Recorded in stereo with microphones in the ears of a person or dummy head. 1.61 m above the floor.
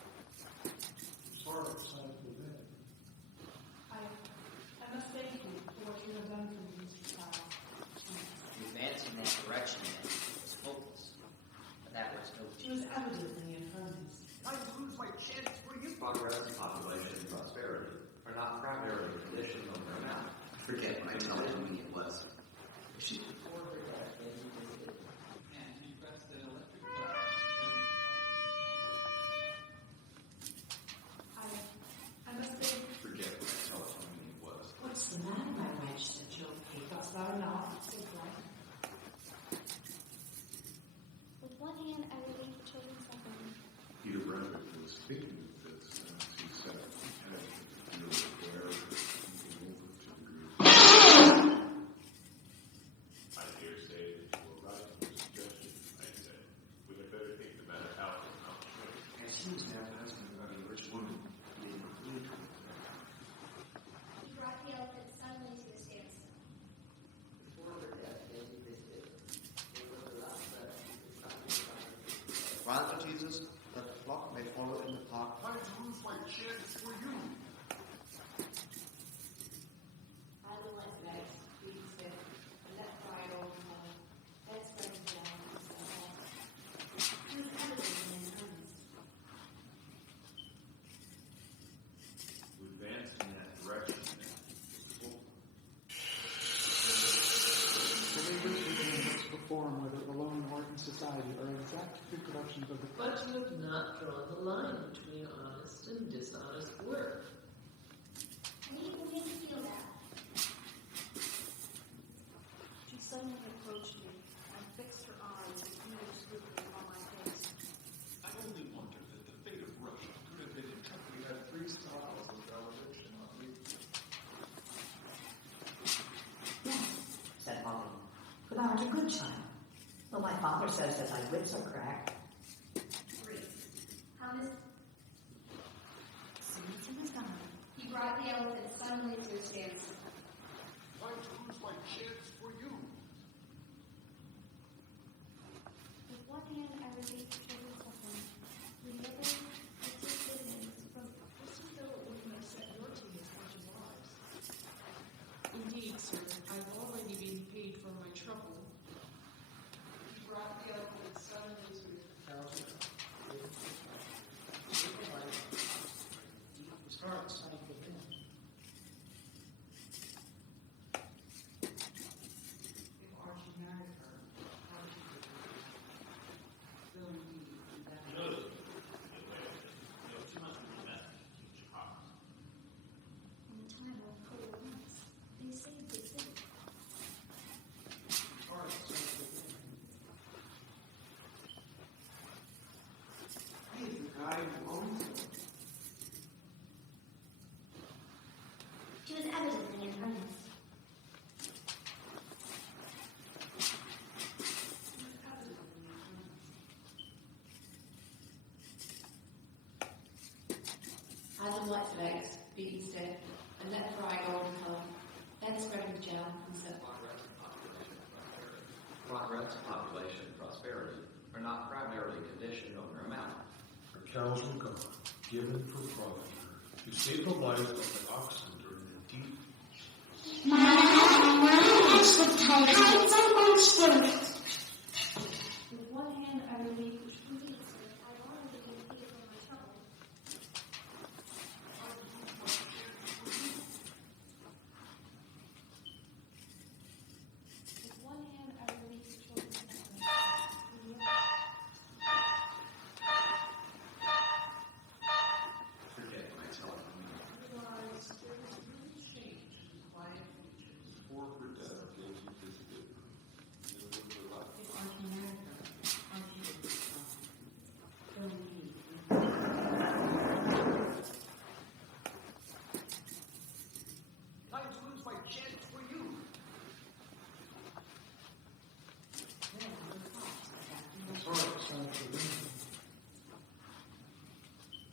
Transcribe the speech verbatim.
I, I must thank you for what you have done for me, Mister Child. To advance in that direction was hopeless, but that was no She was evident in the infirmities. I lose my chance for you. Progress, population, prosperity are not primarily conditions on their mouth. Forget what I told me it was. She before her death, and she pressed an electric button. I, I must say. Forget what I told me it was. What's the matter, my wench? Said Joe. Dost thou not? Said Glenn. With one hand, I relieve the children's suffering. Peter Broderick was speaking of this, and he said, hey, you're aware of this. I dare say that you were right in your suggestion, I said. We had better take the matter out and not trade. It seems to have a husband about a rich woman being included with her. He brought the elephant suddenly to a standstill. Before her death, Daisy visited. They were the last breath of Grant, O Jesus, that the flock may follow in the park. I lose my chance for you. I will let Max be said, and that quiet old woman, that's going down to the hall. He was evidently in earnest. To advance in that direction now. The labors beginning to perform whether alone or in society are exact reproductions of the But you have not drawn the line between honest and dishonest work. We begin to feel that. She suddenly approached me and fixed her eyes with eager scrutiny on my face. I only wonder that the fate of Russia could have been interpreted. We had three styles of validation on me. Yes, said Holly. But I was a good child. Well, my father says that my wits are cracked. Three. How does... See, he was gone. He brought the elephant suddenly to a standstill. I lose my chance for you. With one hand, I relieve the children's suffering. With the other, I take dividends from... Mister Philip wouldn't have set your tea as much as ours. Indeed, sir. I've already been paid for my trouble. He brought the elephant suddenly to His heart sank within him. If Archie married her, Archie would though indeed that you know that you know too much of the message to teach Chicago. In the time of cold winds, they saved the city. Heart sank within him. He is the guy who owns them. She was evidently in earnest. She was evidently in earnest. I would like to ask, Beaton said, and that fried golden color, that spread of gel and said, Progress, population, prosperity are not primarily conditioned on their amount. Her cows were gone, given for progeny, to save the lives of the oxen during the deep. With one hand, I relieve the trees, but I wanted to be paid for my trouble. With one hand, I relieve the children's suffering. Forget my telling me. Realize there was really change in quiet features. Before her death, Daisy visited her. They were the last. If Archie married her, Archie would be strong. Though indeed. I lose my chance for you. Then the thoughts of that His heart sank within him.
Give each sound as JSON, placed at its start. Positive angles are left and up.
{"t": 1.2, "sound": "a man speaking", "side_deg": -50, "distance_m": 0.9}
{"t": 3.9, "sound": "a woman speaking", "side_deg": -20, "distance_m": 1.8}
{"t": 8.6, "sound": "a man speaking", "side_deg": 25, "distance_m": 0.9}
{"t": 12.6, "sound": "a woman speaking", "side_deg": 30, "distance_m": 0.8}
{"t": 14.4, "sound": "a man speaking", "side_deg": -20, "distance_m": 0.6}
{"t": 16.0, "sound": "a man speaking", "side_deg": -10, "distance_m": 1.2}
{"t": 20.5, "sound": "a man speaking", "side_deg": -75, "distance_m": 0.9}
{"t": 23.3, "sound": "a man speaking", "side_deg": -30, "distance_m": 0.6}
{"t": 25.5, "sound": "a man speaking", "side_deg": -20, "distance_m": 1.5}
{"t": 26.8, "sound": "a trumpet", "side_deg": 35, "distance_m": 0.7}
{"t": 31.4, "sound": "a woman speaking", "side_deg": -70, "distance_m": 1.1}
{"t": 32.9, "sound": "a man speaking", "side_deg": 0, "distance_m": 0.6}
{"t": 34.8, "sound": "a woman speaking", "side_deg": -75, "distance_m": 1.8}
{"t": 36.9, "sound": "a woman speaking", "side_deg": 0, "distance_m": 1.4}
{"t": 41.4, "sound": "a woman speaking", "side_deg": 45, "distance_m": 0.6}
{"t": 44.0, "sound": "a man speaking", "side_deg": -55, "distance_m": 0.7}
{"t": 50.6, "sound": "a scream", "side_deg": 15, "distance_m": 0.6}
{"t": 53.4, "sound": "a man speaking", "side_deg": 35, "distance_m": 0.7}
{"t": 59.2, "sound": "a man speaking", "side_deg": -20, "distance_m": 1.5}
{"t": 64.2, "sound": "a woman speaking", "side_deg": -40, "distance_m": 1.9}
{"t": 67.4, "sound": "a man speaking", "side_deg": -10, "distance_m": 2.0}
{"t": 72.7, "sound": "a man speaking", "side_deg": 50, "distance_m": 0.7}
{"t": 75.4, "sound": "a man speaking", "side_deg": -75, "distance_m": 1.2}
{"t": 80.4, "sound": "a woman speaking", "side_deg": -55, "distance_m": 1.3}
{"t": 87.3, "sound": "a woman speaking", "side_deg": -60, "distance_m": 1.7}
{"t": 92.6, "sound": "a man speaking", "side_deg": -70, "distance_m": 1.3}
{"t": 95.9, "sound": "a hiss", "side_deg": 0, "distance_m": 2.0}
{"t": 98.2, "sound": "a man speaking", "side_deg": 20, "distance_m": 0.5}
{"t": 103.0, "sound": "a woman speaking", "side_deg": -70, "distance_m": 1.6}
{"t": 108.7, "sound": "a woman speaking", "side_deg": -70, "distance_m": 2.0}
{"t": 112.9, "sound": "a woman speaking", "side_deg": 20, "distance_m": 0.9}
{"t": 118.2, "sound": "a man speaking", "side_deg": 40, "distance_m": 0.8}
{"t": 121.1, "sound": "a man speaking", "side_deg": -40, "distance_m": 1.0}
{"t": 126.6, "sound": "a man speaking", "side_deg": -30, "distance_m": 0.9}
{"t": 133.2, "sound": "a woman speaking", "side_deg": -80, "distance_m": 1.8}
{"t": 136.4, "sound": "a woman speaking", "side_deg": -60, "distance_m": 0.5}
{"t": 137.8, "sound": "a woman speaking", "side_deg": -35, "distance_m": 0.9}
{"t": 140.9, "sound": "a man speaking", "side_deg": 40, "distance_m": 0.6}
{"t": 146.1, "sound": "a woman speaking", "side_deg": 40, "distance_m": 0.7}
{"t": 151.4, "sound": "a woman speaking", "side_deg": 5, "distance_m": 1.1}
{"t": 155.5, "sound": "a woman speaking", "side_deg": -60, "distance_m": 0.6}
{"t": 160.1, "sound": "a woman speaking", "side_deg": -70, "distance_m": 1.3}
{"t": 162.1, "sound": "a man speaking", "side_deg": 15, "distance_m": 0.9}
{"t": 166.8, "sound": "a man speaking", "side_deg": -45, "distance_m": 0.7}
{"t": 173.0, "sound": "a woman speaking", "side_deg": -50, "distance_m": 1.4}
{"t": 178.1, "sound": "a man speaking", "side_deg": -80, "distance_m": 1.5}
{"t": 183.5, "sound": "a woman speaking", "side_deg": -35, "distance_m": 0.9}
{"t": 188.3, "sound": "a man speaking", "side_deg": -85, "distance_m": 1.0}
{"t": 193.7, "sound": "a woman speaking", "side_deg": -10, "distance_m": 1.0}
{"t": 199.1, "sound": "a woman speaking", "side_deg": -5, "distance_m": 1.0}
{"t": 204.9, "sound": "a woman speaking", "side_deg": -30, "distance_m": 2.0}
{"t": 211.4, "sound": "a woman speaking", "side_deg": -75, "distance_m": 1.7}
{"t": 216.8, "sound": "a man speaking", "side_deg": -50, "distance_m": 1.2}
{"t": 219.1, "sound": "a man speaking", "side_deg": 0, "distance_m": 1.3}
{"t": 223.9, "sound": "a man speaking", "side_deg": 45, "distance_m": 0.6}
{"t": 229.6, "sound": "a cupboard door", "side_deg": -10, "distance_m": 0.5}
{"t": 235.7, "sound": "a woman speaking", "side_deg": -45, "distance_m": 1.4}
{"t": 237.2, "sound": "a woman speaking", "side_deg": -75, "distance_m": 0.8}
{"t": 241.7, "sound": "a man speaking", "side_deg": -75, "distance_m": 1.0}
{"t": 247.8, "sound": "a woman speaking", "side_deg": 30, "distance_m": 0.8}
{"t": 250.0, "sound": "an alarm", "side_deg": 20, "distance_m": 1.4}
{"t": 255.8, "sound": "a man speaking", "side_deg": -15, "distance_m": 0.7}
{"t": 257.3, "sound": "a woman speaking", "side_deg": -85, "distance_m": 1.4}
{"t": 260.9, "sound": "a man speaking", "side_deg": -30, "distance_m": 0.6}
{"t": 264.6, "sound": "a woman speaking", "side_deg": -45, "distance_m": 0.7}
{"t": 269.1, "sound": "a sliding door", "side_deg": -10, "distance_m": 0.8}
{"t": 274.5, "sound": "a man speaking", "side_deg": 0, "distance_m": 0.9}
{"t": 279.5, "sound": "a woman speaking", "side_deg": -30, "distance_m": 0.9}
{"t": 281.1, "sound": "a man speaking", "side_deg": -45, "distance_m": 0.8}